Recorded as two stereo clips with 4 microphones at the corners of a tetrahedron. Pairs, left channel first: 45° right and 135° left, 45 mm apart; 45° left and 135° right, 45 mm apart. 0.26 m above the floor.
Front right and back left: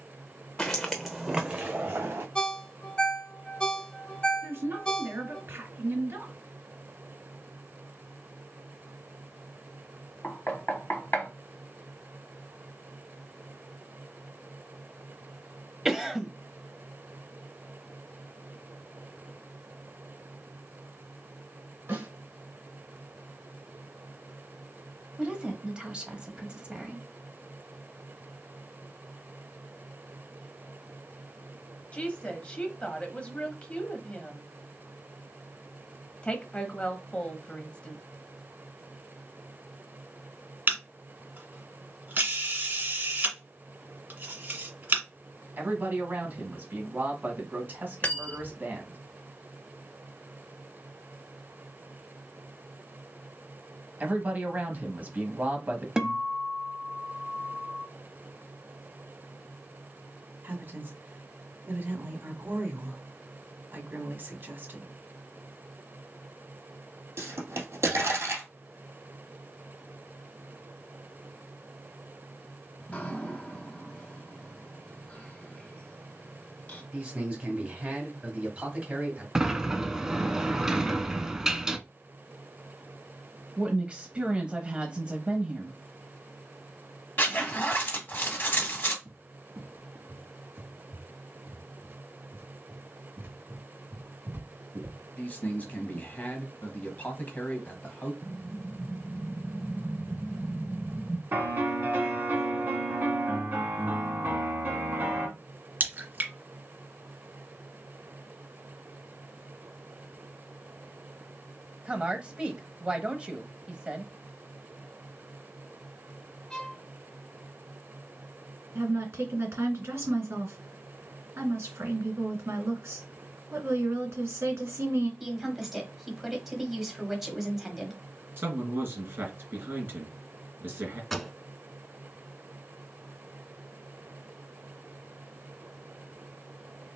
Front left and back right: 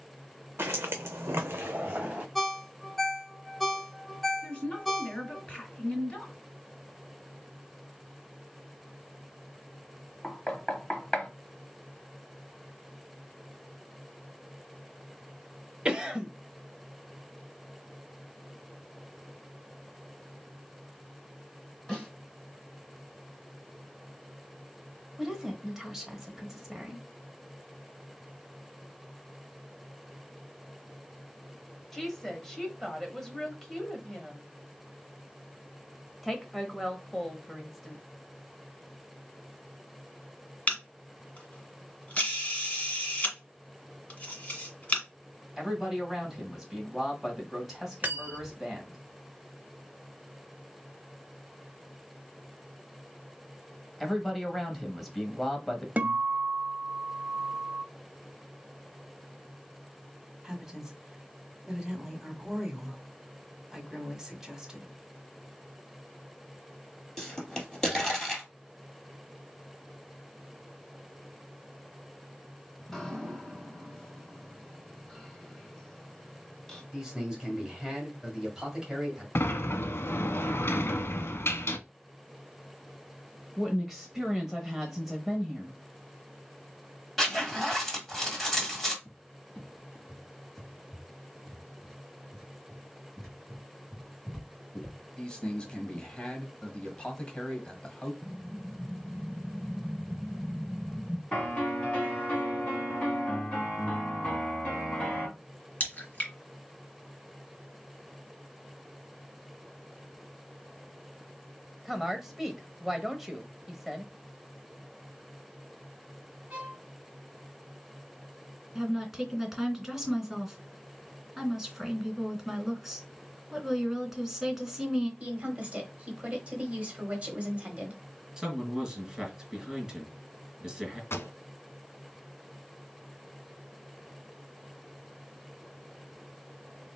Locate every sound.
0.6 s footsteps: 110° right, 1.1 m; by 2.2 s 165° left, 1.3 m
2.4 s a ringtone: 30° right, 0.5 m
4.4 s a woman speaking: 110° left, 2.5 m
10.2 s knocking: 25° right, 1.1 m
15.8 s a cough: 160° right, 0.9 m
21.9 s a snare drum: 115° left, 2.5 m
25.2 s a woman speaking: 150° left, 1.3 m
31.9 s a woman speaking: 30° right, 1.0 m
36.2 s a woman speaking: 45° right, 0.9 m
40.7 s a camera shutter: 100° left, 1.8 m
45.6 s a man speaking: 140° left, 2 m
48.0 s cutlery clinking: 90° right, 1.6 m
54.0 s a man speaking: 130° left, 1.1 m
56.0 s a guitar: 160° right, 0.7 m
60.4 s a woman speaking: 145° left, 1.5 m
67.2 s a pop: 120° left, 2 m
72.8 s dripping: 30° right, 1.4 m
76.9 s a man speaking: 155° left, 1.8 m
79.3 s a sliding door: 60° left, 0.5 m
83.6 s a woman speaking: 140° left, 0.9 m
87.2 s a zipper: 40° right, 1.8 m
89.0 s a cupboard door: 125° left, 1.3 m
95.2 s a man speaking: 20° right, 1.4 m
98.2 s an explosion: 145° right, 0.6 m
101.3 s a piano: 105° left, 2 m
105.8 s a crack: 90° left, 2 m
111.8 s a woman speaking: 145° left, 0.9 m
116.5 s a violin: 110° right, 1.9 m
118.8 s a woman speaking: 140° left, 2.5 m
125.2 s a woman speaking: 150° right, 1.2 m
128.4 s a man speaking: 150° left, 2 m
131.1 s a pop: 40° left, 0.8 m